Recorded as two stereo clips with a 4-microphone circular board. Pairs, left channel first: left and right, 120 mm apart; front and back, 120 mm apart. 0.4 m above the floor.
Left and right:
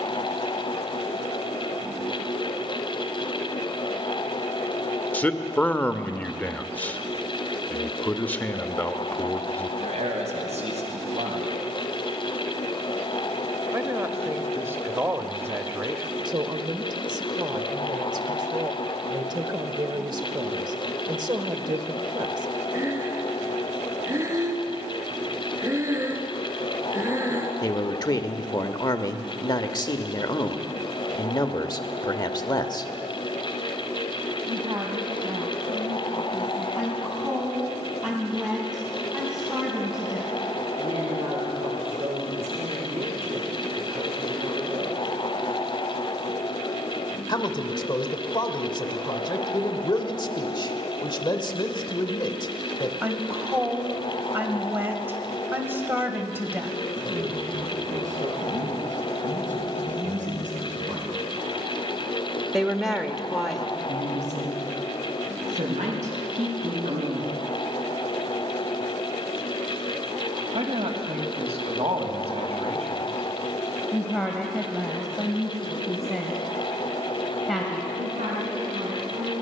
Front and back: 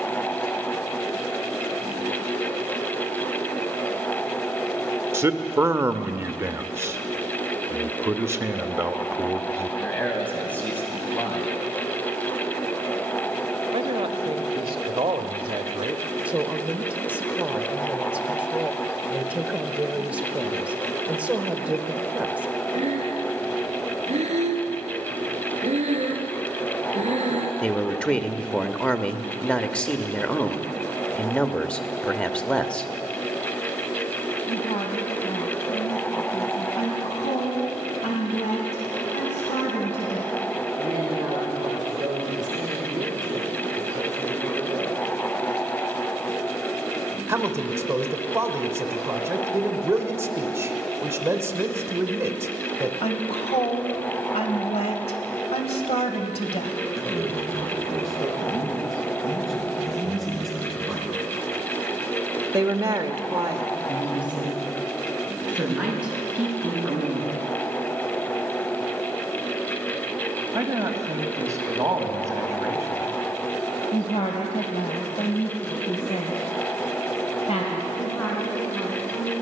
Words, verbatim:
Sit firm when you dance. And he put his hand out towards the inheritance ceased to lie. I do not think this at all an exaggeration. So unlimited supply emanates control. They take on various forms, and so have different effects. They were retreating before an army not exceeding their own, in numbers perhaps less. Hamilton exposed the folly of such a project in a brilliant speech, which led Smith to admit that I'm cold, I'm wet, I'm starving to death. They were married quietly. So might keep the alone. I do not think this at all an exaggeration. We parted at last by mutual consent. Happy to part with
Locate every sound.
5.1 s a man speaking: 150° left, 0.8 m
9.8 s a man speaking: 75° right, 3 m
13.7 s a man speaking: 155° right, 1.2 m
16.2 s a woman speaking: 110° right, 1.0 m
22.7 s breathing: 155° right, 3 m
27.6 s a man speaking: 75° left, 1.0 m
34.5 s a woman speaking: 35° right, 2 m
36.8 s a woman speaking: 5° right, 3.5 m
40.8 s a woman speaking: 120° right, 9.5 m
47.3 s a man speaking: 120° left, 1.3 m
53.0 s a woman speaking: 20° right, 2.5 m
57.0 s a man speaking: 90° right, 6 m
62.5 s a woman speaking: 175° right, 0.9 m
63.9 s a woman speaking: 100° right, 6 m
70.5 s a man speaking: 115° right, 2.5 m
73.9 s a woman speaking: straight ahead, 2 m
78.0 s a woman speaking: 70° right, 4.5 m